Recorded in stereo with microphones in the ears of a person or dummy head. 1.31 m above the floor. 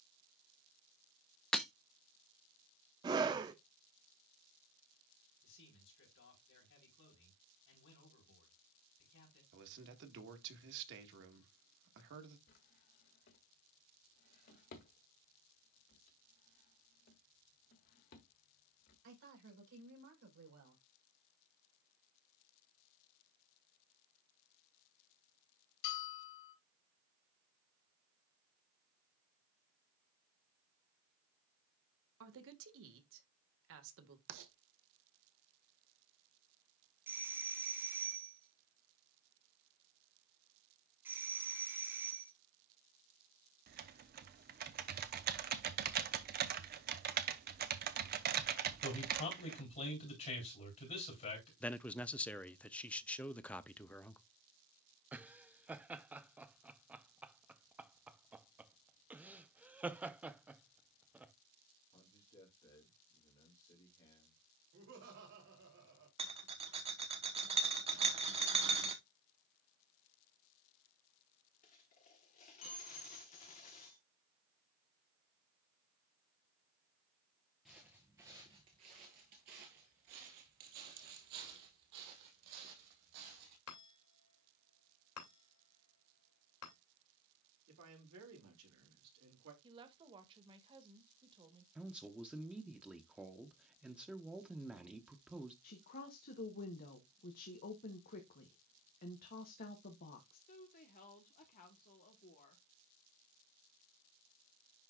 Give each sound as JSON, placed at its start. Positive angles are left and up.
{"t": 1.5, "sound": "breaking glass", "side_deg": 0, "distance_m": 0.6}
{"t": 3.0, "sound": "a scream", "side_deg": -20, "distance_m": 0.5}
{"t": 5.4, "sound": "a man speaking", "side_deg": 70, "distance_m": 4.5}
{"t": 9.5, "sound": "a man speaking", "side_deg": -60, "distance_m": 1.5}
{"t": 12.5, "sound": "a drawer", "side_deg": 45, "distance_m": 1.4}
{"t": 19.0, "sound": "a woman speaking", "side_deg": -85, "distance_m": 5.0}
{"t": 25.8, "sound": "a bell", "side_deg": 55, "distance_m": 1.4}
{"t": 32.2, "sound": "a woman speaking", "side_deg": -70, "distance_m": 1.6}
{"t": 34.3, "sound": "writing", "side_deg": -70, "distance_m": 1.1}
{"t": 37.1, "sound": "a doorbell", "side_deg": -10, "distance_m": 0.7}
{"t": 43.7, "sound": "typing on a keyboard", "side_deg": -45, "distance_m": 0.8}
{"t": 48.8, "sound": "a man speaking", "side_deg": 40, "distance_m": 3.5}
{"t": 51.6, "sound": "a man speaking", "side_deg": 10, "distance_m": 0.5}
{"t": 55.1, "sound": "laughter", "side_deg": -10, "distance_m": 0.7}
{"t": 61.9, "sound": "a man speaking", "side_deg": 35, "distance_m": 2.5}
{"t": 64.7, "sound": "laughter", "side_deg": -65, "distance_m": 3.0}
{"t": 66.2, "sound": "a rattle", "side_deg": -30, "distance_m": 1.0}
{"t": 71.6, "sound": "a dropped coin", "side_deg": 35, "distance_m": 1.1}
{"t": 77.7, "sound": "footsteps", "side_deg": 0, "distance_m": 1.4}
{"t": 83.7, "sound": "a chime", "side_deg": 85, "distance_m": 2.5}
{"t": 87.7, "sound": "a man speaking", "side_deg": -85, "distance_m": 2.5}
{"t": 89.6, "sound": "a woman speaking", "side_deg": -25, "distance_m": 1.1}
{"t": 91.8, "sound": "a man speaking", "side_deg": -5, "distance_m": 0.7}
{"t": 95.6, "sound": "a woman speaking", "side_deg": 50, "distance_m": 1.0}
{"t": 100.5, "sound": "a woman speaking", "side_deg": 45, "distance_m": 1.3}